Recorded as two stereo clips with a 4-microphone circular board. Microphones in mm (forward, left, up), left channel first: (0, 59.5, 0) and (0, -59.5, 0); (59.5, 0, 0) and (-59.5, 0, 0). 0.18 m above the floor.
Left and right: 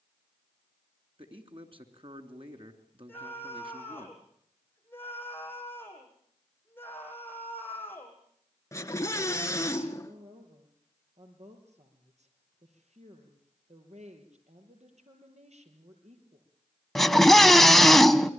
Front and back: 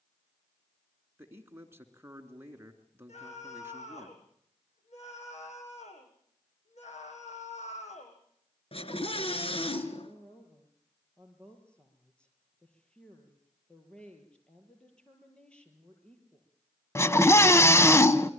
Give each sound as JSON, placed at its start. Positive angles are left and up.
{"t": 1.2, "sound": "a man speaking", "azimuth_deg": -115, "distance_m": 2.5}
{"t": 3.1, "sound": "a scream", "azimuth_deg": 15, "distance_m": 7.5}
{"t": 8.7, "sound": "a scream", "azimuth_deg": 30, "distance_m": 2.5}
{"t": 10.0, "sound": "a woman speaking", "azimuth_deg": -80, "distance_m": 5.5}
{"t": 16.9, "sound": "a scream", "azimuth_deg": 5, "distance_m": 1.0}